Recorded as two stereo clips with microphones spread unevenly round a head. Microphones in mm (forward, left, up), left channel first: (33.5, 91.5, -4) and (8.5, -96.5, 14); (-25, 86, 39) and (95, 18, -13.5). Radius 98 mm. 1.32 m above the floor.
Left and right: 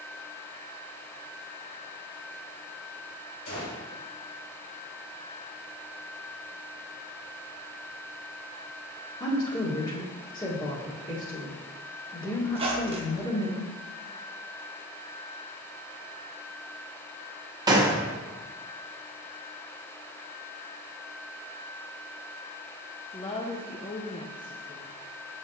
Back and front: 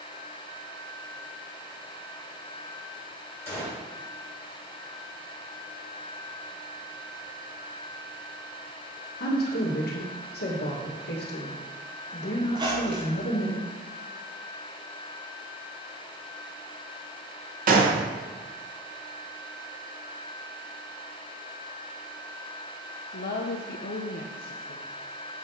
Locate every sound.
3.5 s a gunshot: 80° left, 2.5 m
9.2 s a woman speaking: 150° left, 1.5 m
12.5 s a squeak: 110° right, 0.8 m
17.7 s a gunshot: 25° right, 1.2 m
23.1 s a woman speaking: 140° left, 0.5 m